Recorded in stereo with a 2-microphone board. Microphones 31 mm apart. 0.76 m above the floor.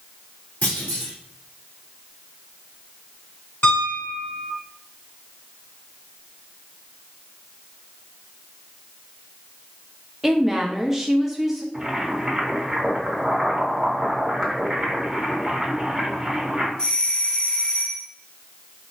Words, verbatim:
In manner, she was res-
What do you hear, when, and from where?
0.6 s a clunk: 60° left (ahead or behind), 1.9 m
3.6 s a piano: 65° left (ahead or behind), 2 m
10.2 s a woman speaking: 10° right (ahead or behind), 0.9 m
11.7 s boiling: 15° right (ahead or behind), 1.5 m
16.8 s a doorbell: 25° left (ahead or behind), 0.8 m